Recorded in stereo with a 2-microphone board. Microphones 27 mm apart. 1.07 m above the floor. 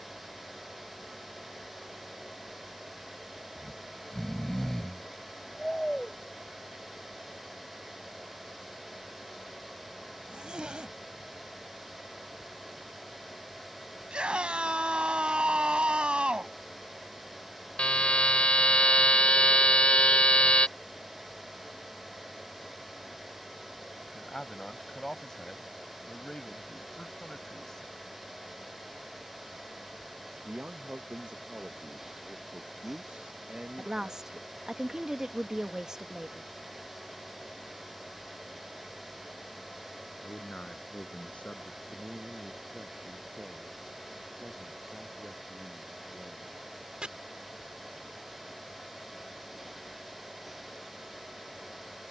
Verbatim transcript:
Avenant cut off his head, and the raven flew first on a truce. The young husband's apologies were profuse and... At last, I concluded it would be a waste of labor. Would-not have been subject to nearly as fresh and fair, pleasant southwest wind blowing.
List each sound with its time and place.
3.6 s snoring: 20° left (ahead or behind)
10.2 s a zipper: 40° right (ahead or behind)
14.1 s a scream: 40° right (ahead or behind)
17.8 s a buzzer: 50° left (ahead or behind)
24.1 s a man speaking: 25° left (ahead or behind)
30.4 s a man speaking: 55° right (ahead or behind)
33.8 s a woman speaking: 25° right (ahead or behind)
40.2 s a man speaking: 65° left (ahead or behind)
41.9 s a man speaking: 25° right (ahead or behind)
47.0 s chopping: 45° right (ahead or behind)